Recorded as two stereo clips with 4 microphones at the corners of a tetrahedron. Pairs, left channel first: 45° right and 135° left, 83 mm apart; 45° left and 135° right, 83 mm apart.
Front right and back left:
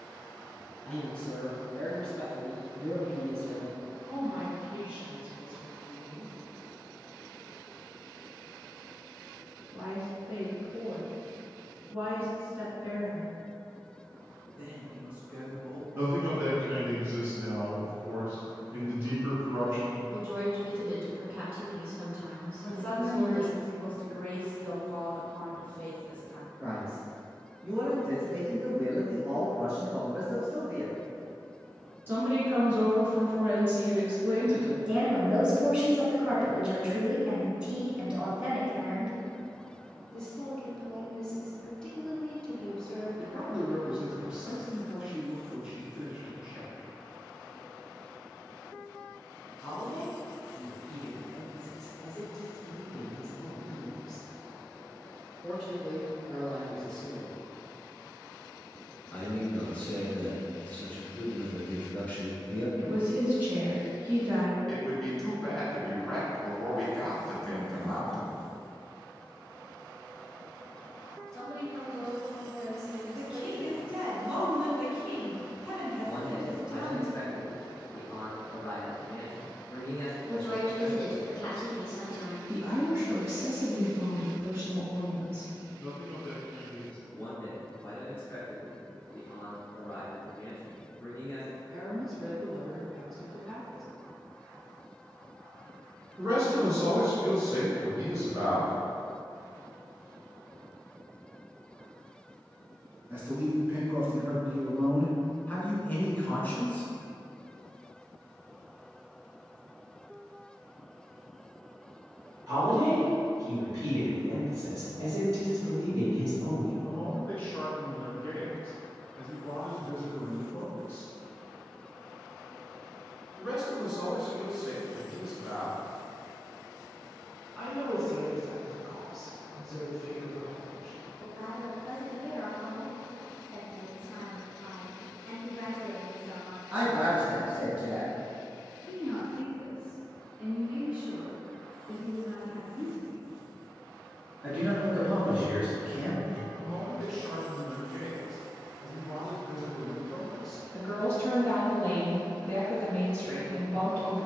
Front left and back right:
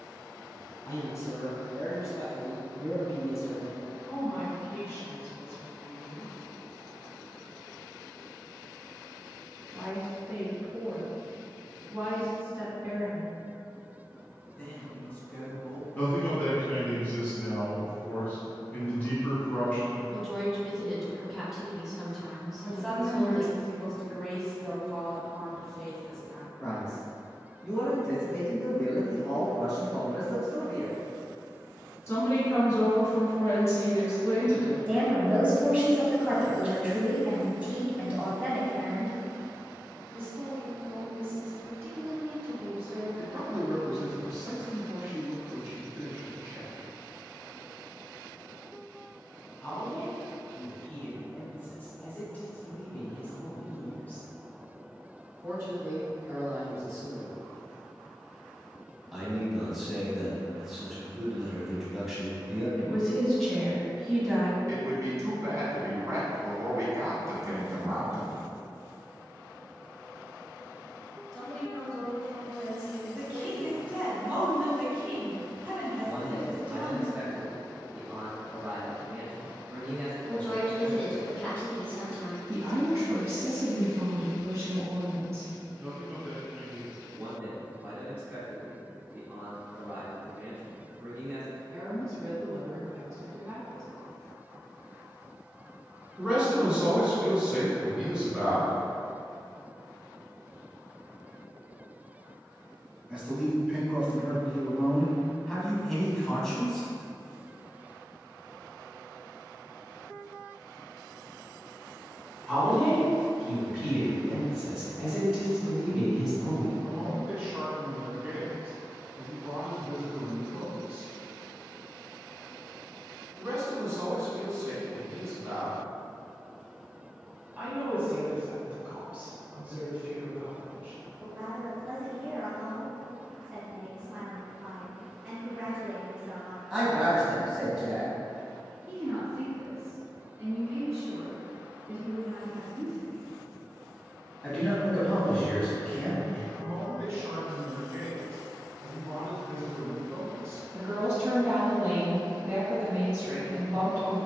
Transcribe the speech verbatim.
I am, sir. Very respectfully, your obedient servant. Oh, my patience was renewed. Wise to pay the poor, wise to step barren. Then we must bear the bowl. Nothing of that kind exists now, of course. In the deeper corruption. The droid visited her captivity sometimes. When some soldiers were supposed to grace your broad upon the face this time. Right. You are anticipating the will of the all-Russian Congress of Soviets. Somebody comes over from Forensi and explains it to me. Damn, those portions of the cartilage are truly antique and authentic, man. The story of Clovis is particularly integral, sir. It probably represents precisely how she looked when she finished her chapter. However, she repeated every sentence as if to speak in its own words. Fortunately, Erlak was assuming. I need not say that, with such a good line of introduction, we are... It was his chair. He died. It would be too bad to be wrecked before we got to Pinta Mountain. Somebody comes over from Forensi and explains... The king is dead. Long live the king. Heaven has One minute. As unexpected, the Ark arrived at the mansion, bringing us... The droid visited her captivity sometime. The Irish were excessively fond of personal ornaments. Nothing of that kind exists. One minute. Quite unexpectedly, the Ark arrived at the mansion, bringing us... Aramis read the letter as if it happened. The rest of us always feel safe when he is about. As to leave Pencroff and Hercule alone, have you any conscience? Holiday? He repeated with emphasis, as if disbelieving his own. The moment they sharpened their gaze, as he brought his visitor into focus. The rest of us always feel safe when he is about. I noticed the other side of the copse, observed Faker cartilage. Rather a pleasant year, our Uncle, said Penny, smiling quietly, and congratulating himself on... I'd rather step, said Jack. We cannot think this, and you may be sure that he would not have you speak. I do not look upon those years for camping. The moment they sharpened their gaze, as he brought his visitor into focus. The girls turned down the lane, back of the main street, and bumped over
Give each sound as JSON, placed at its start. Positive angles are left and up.
{"t": 0.8, "sound": "a man speaking", "azimuth_deg": 25, "distance_m": 1.4}
{"t": 4.1, "sound": "a woman speaking", "azimuth_deg": 80, "distance_m": 1.3}
{"t": 9.7, "sound": "a woman speaking", "azimuth_deg": 180, "distance_m": 1.4}
{"t": 14.6, "sound": "a man speaking", "azimuth_deg": 90, "distance_m": 1.3}
{"t": 15.9, "sound": "a man speaking", "azimuth_deg": 100, "distance_m": 1.2}
{"t": 20.1, "sound": "a woman speaking", "azimuth_deg": 140, "distance_m": 1.3}
{"t": 22.6, "sound": "a woman speaking", "azimuth_deg": -35, "distance_m": 1.1}
{"t": 26.6, "sound": "a man speaking", "azimuth_deg": 95, "distance_m": 1.6}
{"t": 32.1, "sound": "a woman speaking", "azimuth_deg": 80, "distance_m": 1.5}
{"t": 34.9, "sound": "a woman speaking", "azimuth_deg": -175, "distance_m": 1.0}
{"t": 40.1, "sound": "a woman speaking", "azimuth_deg": -115, "distance_m": 1.1}
{"t": 43.2, "sound": "a man speaking", "azimuth_deg": -150, "distance_m": 1.8}
{"t": 49.6, "sound": "a woman speaking", "azimuth_deg": 20, "distance_m": 1.0}
{"t": 55.4, "sound": "a man speaking", "azimuth_deg": -120, "distance_m": 1.9}
{"t": 59.1, "sound": "a man speaking", "azimuth_deg": -55, "distance_m": 1.0}
{"t": 62.8, "sound": "a woman speaking", "azimuth_deg": 120, "distance_m": 1.1}
{"t": 64.7, "sound": "a man speaking", "azimuth_deg": -130, "distance_m": 1.3}
{"t": 71.3, "sound": "a woman speaking", "azimuth_deg": 120, "distance_m": 1.7}
{"t": 73.2, "sound": "a woman speaking", "azimuth_deg": -170, "distance_m": 1.4}
{"t": 76.0, "sound": "a man speaking", "azimuth_deg": -75, "distance_m": 1.7}
{"t": 80.3, "sound": "a woman speaking", "azimuth_deg": 5, "distance_m": 1.6}
{"t": 82.5, "sound": "a woman speaking", "azimuth_deg": -175, "distance_m": 1.8}
{"t": 85.8, "sound": "a man speaking", "azimuth_deg": -80, "distance_m": 1.0}
{"t": 87.1, "sound": "a man speaking", "azimuth_deg": -80, "distance_m": 2.0}
{"t": 91.7, "sound": "a woman speaking", "azimuth_deg": -135, "distance_m": 1.9}
{"t": 96.2, "sound": "a man speaking", "azimuth_deg": 150, "distance_m": 1.7}
{"t": 103.1, "sound": "a man speaking", "azimuth_deg": 160, "distance_m": 1.2}
{"t": 105.5, "sound": "a man speaking", "azimuth_deg": -30, "distance_m": 1.0}
{"t": 112.5, "sound": "a woman speaking", "azimuth_deg": 130, "distance_m": 1.8}
{"t": 116.8, "sound": "a man speaking", "azimuth_deg": -85, "distance_m": 1.2}
{"t": 123.4, "sound": "a man speaking", "azimuth_deg": -145, "distance_m": 1.3}
{"t": 127.6, "sound": "a woman speaking", "azimuth_deg": -125, "distance_m": 1.3}
{"t": 131.3, "sound": "a woman speaking", "azimuth_deg": -80, "distance_m": 1.2}
{"t": 136.7, "sound": "a woman speaking", "azimuth_deg": 160, "distance_m": 1.0}
{"t": 138.9, "sound": "a woman speaking", "azimuth_deg": -160, "distance_m": 1.7}
{"t": 144.4, "sound": "a man speaking", "azimuth_deg": 105, "distance_m": 1.0}
{"t": 146.6, "sound": "a man speaking", "azimuth_deg": -135, "distance_m": 1.2}
{"t": 150.7, "sound": "a woman speaking", "azimuth_deg": -90, "distance_m": 1.6}